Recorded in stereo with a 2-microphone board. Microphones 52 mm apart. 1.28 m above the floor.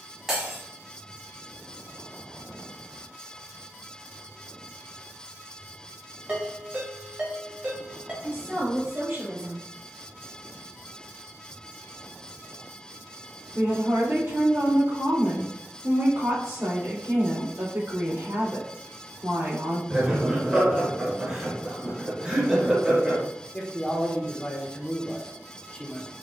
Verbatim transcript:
And so with socialism. We had hardly turned on the common when we caught sight again of the green habit flying on. If theology desired to move us, she must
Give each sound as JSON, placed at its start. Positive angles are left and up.
{"t": 0.3, "sound": "breaking glass", "side_deg": -10, "distance_m": 1.3}
{"t": 6.3, "sound": "a ringtone", "side_deg": -30, "distance_m": 1.2}
{"t": 8.2, "sound": "a woman speaking", "side_deg": -60, "distance_m": 1.5}
{"t": 13.6, "sound": "a woman speaking", "side_deg": -75, "distance_m": 1.7}
{"t": 19.9, "sound": "laughter", "side_deg": -10, "distance_m": 0.9}
{"t": 23.5, "sound": "a man speaking", "side_deg": 20, "distance_m": 0.7}